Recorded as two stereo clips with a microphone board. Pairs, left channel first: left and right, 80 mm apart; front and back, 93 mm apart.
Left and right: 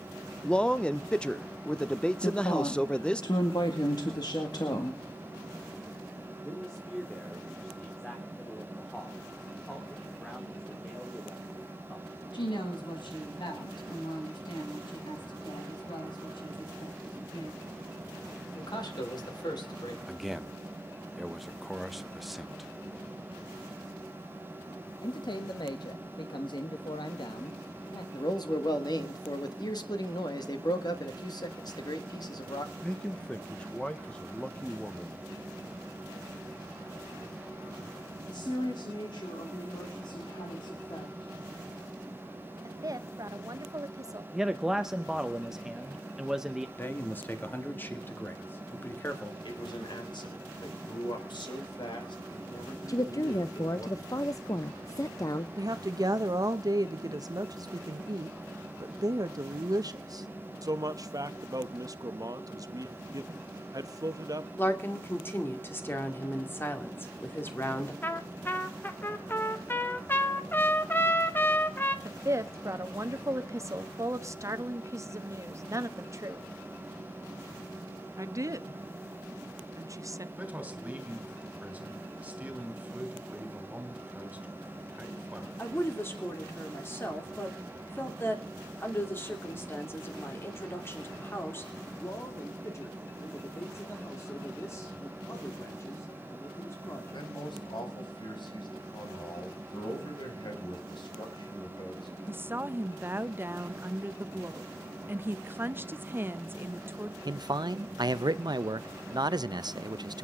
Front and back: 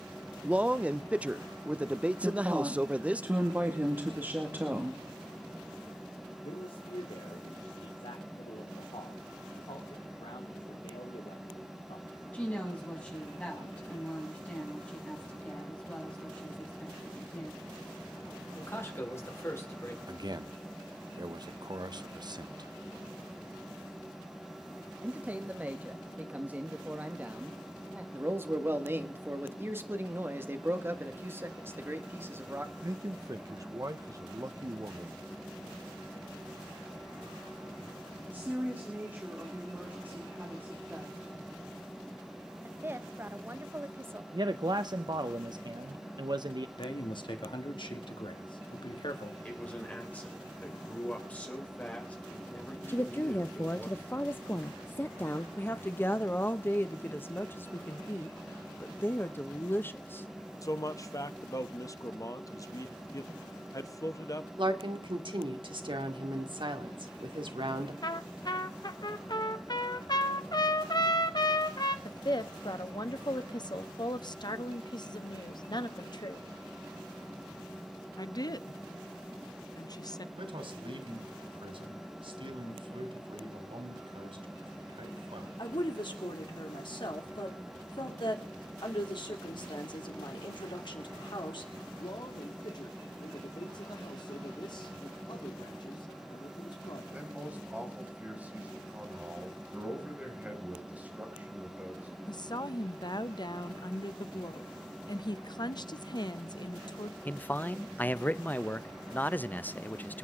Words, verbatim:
Long and bitter were the debates in the house over this. To invite him to the chateau. She knows what she's about and will understand what she has to get as well as what she's expected to do. Lukashka was the first to break. Again, there was a chorus of assent. Entertain the Major. He comes in before I'm down. The rolls were well named, for with ear-splitting noise, they broke up in a few seconds the great pieces of rock. Make him think his wife is a lucky woman. The serious nature of the emergency had its effect. Biff brought a wonderful epistle. He had a glass and bottle in his hand, and was in the... Today you must take a hundred sheep to graze. But be careful. It was an accident that grew up so fast. She withdrew, therefore, to the farthest corner, sat down. We have to gather all day to get as much as we can eat, but they are delicious. So much fact about Miss Gourmand as we given had floated up. Larkin continued to stare on him in silence, with his round... The fifth brought a wonderful epistle full of startling pieces of news, none of them true. I did. And she sent... Let us leave you for prison, stealing fruit along the coast of I would have escorted her myself, but felt that, under the circumstances of my introduction to the house... Long and bitter in the debates of the house over this and other branches of Wilkins Park. That most awful fear seized upon all, for over their head was destruction without... He saw him bow down under the blow, and he clenched his hands in the torture. In fine, I have written my work not as an essay which is to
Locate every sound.
0.4 s a man speaking: 140° left, 0.5 m
2.2 s a woman speaking: 115° left, 1.9 m
6.4 s a man speaking: 10° left, 2.5 m
12.3 s a woman speaking: 75° left, 7 m
18.5 s a man speaking: 65° left, 4 m
20.1 s a man speaking: straight behind, 1.0 m
25.0 s a man speaking: 105° left, 1.0 m
28.1 s a man speaking: 115° left, 1.8 m
32.8 s a man speaking: 160° left, 0.9 m
38.3 s a woman speaking: 110° left, 3.5 m
42.6 s a woman speaking: 120° right, 0.8 m
44.3 s a man speaking: 170° right, 0.8 m
46.8 s a man speaking: 25° left, 2 m
49.5 s a man speaking: 75° left, 4.5 m
52.9 s a woman speaking: 60° left, 0.5 m
55.6 s a woman speaking: 65° right, 0.8 m
60.6 s a man speaking: 50° right, 1.1 m
64.6 s a woman speaking: 150° left, 2 m
68.0 s a trumpet: 30° left, 1.1 m
72.0 s a woman speaking: 40° right, 1.1 m
78.2 s a woman speaking: 40° right, 0.8 m
80.3 s a man speaking: 160° right, 3.5 m
85.6 s a woman speaking: 30° left, 3 m
92.0 s a man speaking: 35° left, 2.0 m
97.1 s a man speaking: 105° left, 5.5 m
102.3 s a woman speaking: 30° right, 0.7 m
107.2 s a man speaking: 70° right, 0.6 m